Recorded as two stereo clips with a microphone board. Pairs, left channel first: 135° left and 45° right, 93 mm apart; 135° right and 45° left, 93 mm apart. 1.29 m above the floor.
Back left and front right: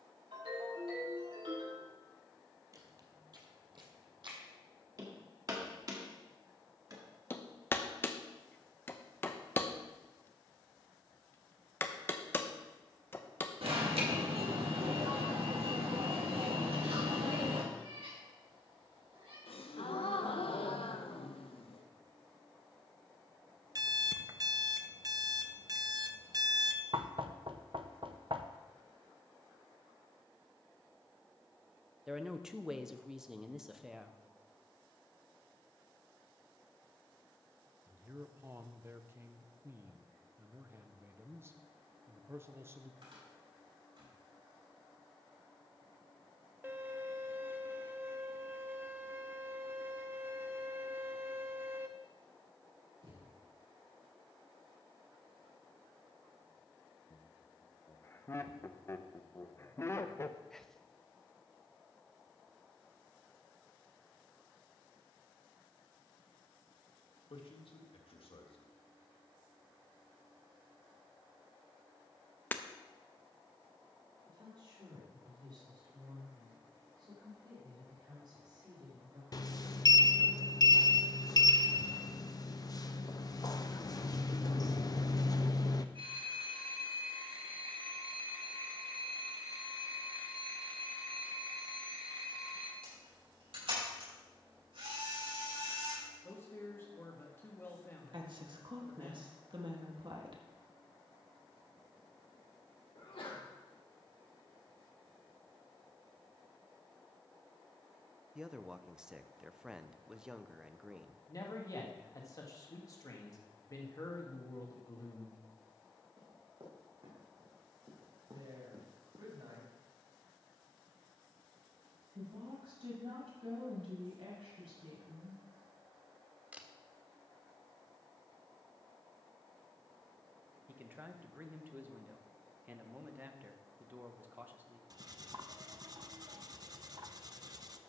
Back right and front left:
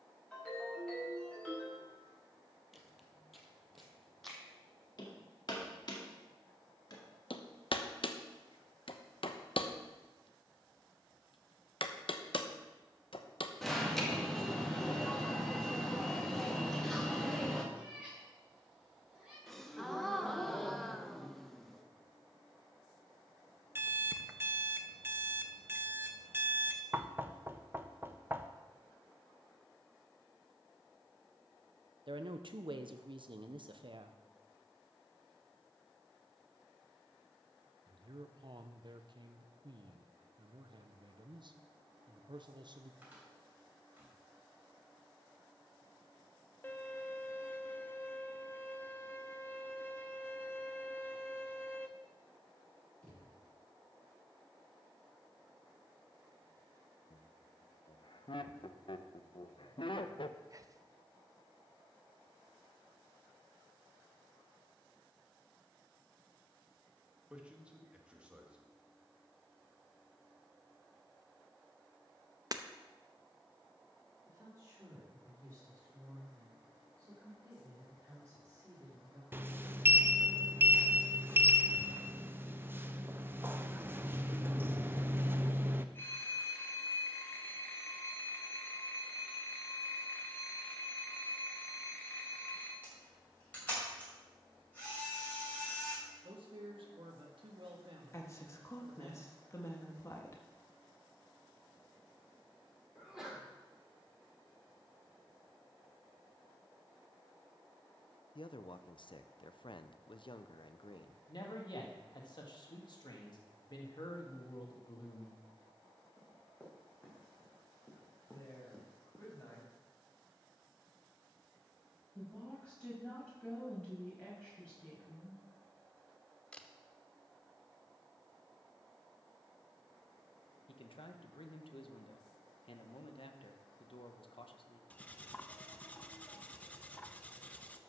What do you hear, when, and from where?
0.3 s a ringtone: 55° right, 6.5 m
2.7 s footsteps: 40° right, 1.6 m; by 4.4 s 45° right, 2.5 m
5.0 s hammering: 95° right, 2.0 m
7.3 s hammering: 160° right, 0.8 m
13.6 s an alarm: 50° right, 2.0 m
17.7 s a cat meowing: 35° right, 6 m
19.5 s a gasp: 135° left, 0.8 m
23.8 s an alarm clock: 15° right, 0.7 m
26.9 s knocking: 25° right, 0.6 m
32.1 s a woman speaking: 40° left, 0.7 m
37.9 s a man speaking: 15° left, 0.8 m
43.0 s a cupboard door: 25° right, 3 m
46.6 s a violin: 90° right, 0.7 m
53.0 s a thud: 60° right, 6 m
57.1 s laughter: 165° right, 0.8 m
60.5 s whispering: 55° left, 0.5 m
67.3 s a man speaking: 120° left, 1.8 m
72.5 s breaking glass: 70° left, 0.7 m
74.3 s a woman speaking: 20° right, 3 m
79.3 s a sliding door: 105° left, 0.6 m
86.0 s a phone ringing: 70° right, 1.4 m
92.8 s a camera shutter: 65° right, 6.5 m
96.2 s a man speaking: 70° left, 1.5 m
98.1 s a woman speaking: 75° right, 1.7 m
103.0 s a sneeze: 130° left, 4 m
108.3 s a man speaking: 125° right, 0.6 m
111.3 s a man speaking: 175° right, 1.8 m
116.2 s running footsteps: 65° right, 6 m; by 119.3 s 45° right, 1.9 m
118.3 s a woman speaking: 80° right, 5.5 m
122.2 s a woman speaking: 55° right, 6.5 m
126.5 s a camera shutter: 80° right, 0.9 m
130.7 s a man speaking: 115° right, 1.0 m
134.9 s cutlery clinking: 65° right, 0.6 m